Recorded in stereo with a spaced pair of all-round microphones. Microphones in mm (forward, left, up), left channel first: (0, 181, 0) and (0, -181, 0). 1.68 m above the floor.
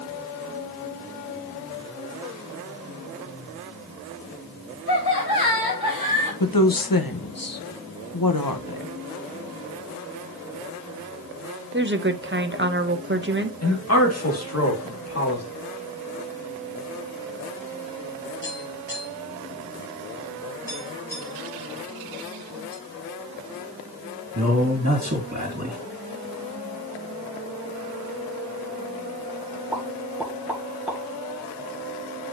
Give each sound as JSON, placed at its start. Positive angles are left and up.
{"t": 4.9, "sound": "laughter", "side_deg": 80, "distance_m": 5.5}
{"t": 6.4, "sound": "a woman speaking", "side_deg": 65, "distance_m": 1.2}
{"t": 11.7, "sound": "a woman speaking", "side_deg": -30, "distance_m": 0.9}
{"t": 13.6, "sound": "a man speaking", "side_deg": 40, "distance_m": 2.0}
{"t": 18.4, "sound": "tapping", "side_deg": 60, "distance_m": 5.0}
{"t": 24.3, "sound": "a man speaking", "side_deg": -40, "distance_m": 2.0}
{"t": 29.7, "sound": "a pop", "side_deg": -5, "distance_m": 1.8}